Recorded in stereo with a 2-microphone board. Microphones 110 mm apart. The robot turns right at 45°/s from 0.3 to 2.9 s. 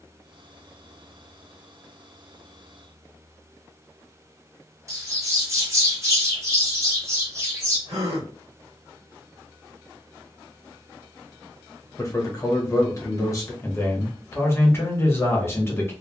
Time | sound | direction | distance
4.9 | a bird | 30° right (ahead or behind) | 0.9 m
7.9 | a gasp | 70° right (ahead or behind) | 1.2 m
12.0 | a man speaking | 30° left (ahead or behind) | 1.0 m
13.6 | a man speaking | 25° left (ahead or behind) | 0.9 m